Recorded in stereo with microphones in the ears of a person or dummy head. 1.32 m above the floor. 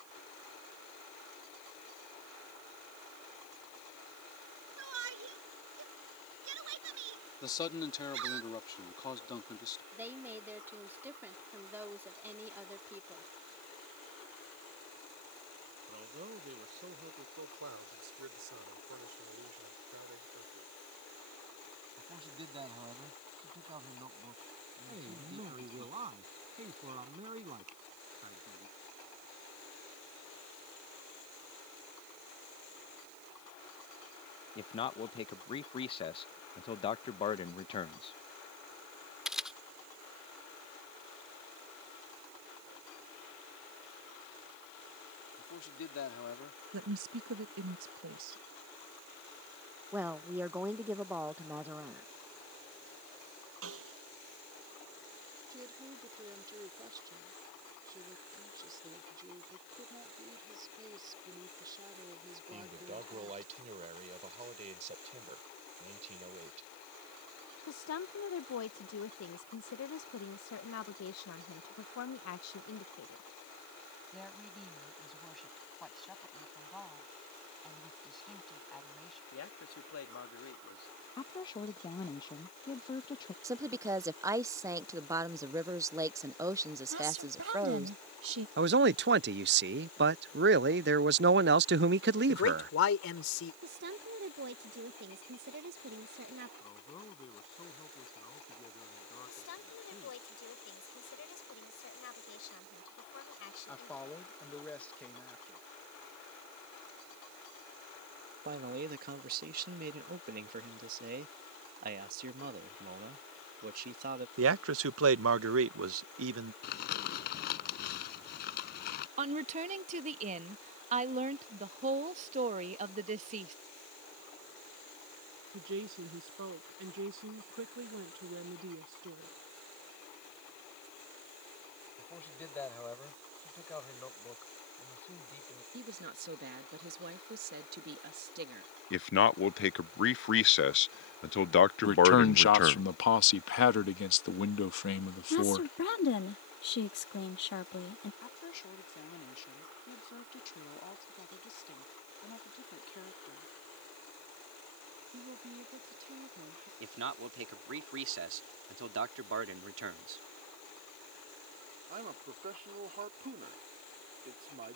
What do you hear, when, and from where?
4.8 s a shout: 85° right; by 8.4 s 70° right (ahead or behind)
7.4 s a man speaking: 20° left (ahead or behind)
9.9 s a woman speaking: 5° right (ahead or behind)
15.9 s a man speaking: 50° right (ahead or behind)
17.4 s a man speaking: 75° right (ahead or behind)
22.0 s a man speaking: 25° right (ahead or behind)
24.9 s a man speaking: 30° right (ahead or behind)
27.7 s a finger snap: 50° right (ahead or behind)
34.5 s a man speaking: 35° left (ahead or behind)
39.2 s a camera shutter: centre (ahead or behind)
45.4 s a man speaking: 75° left (ahead or behind)
46.7 s a woman speaking: 80° right
49.9 s a woman speaking: 5° right (ahead or behind)
53.6 s a snare drum: 80° right
55.5 s a woman speaking: 25° right (ahead or behind)
62.5 s a man speaking: 40° right (ahead or behind)
67.7 s a woman speaking: 90° left
74.1 s a woman speaking: 5° left (ahead or behind)
79.3 s a man speaking: 85° left
81.2 s a woman speaking: 30° left (ahead or behind)
83.4 s a woman speaking: 20° right (ahead or behind)
86.9 s a woman speaking: 80° right
88.6 s a man speaking: 50° right (ahead or behind)
92.3 s a man speaking: 80° left
93.6 s a woman speaking: 60° right (ahead or behind)
96.6 s a man speaking: 30° left (ahead or behind)
99.3 s a woman speaking: 75° left (ahead or behind)
103.7 s a man speaking: 5° left (ahead or behind)
108.5 s a man speaking: 50° right (ahead or behind)
114.4 s a man speaking: 80° right
116.6 s crumpling: 50° left (ahead or behind)
119.2 s a woman speaking: 40° right (ahead or behind)
125.5 s a woman speaking: 60° right (ahead or behind)
132.0 s a man speaking: 15° left (ahead or behind)
135.7 s a woman speaking: 55° right (ahead or behind)
138.9 s a man speaking: 60° left (ahead or behind)
141.8 s a man speaking: 65° left (ahead or behind)
145.3 s a woman speaking: 65° left (ahead or behind)
148.2 s a woman speaking: 55° left (ahead or behind)
155.1 s a woman speaking: 40° right (ahead or behind)
156.8 s a man speaking: 75° right (ahead or behind)
161.9 s a man speaking: 40° right (ahead or behind)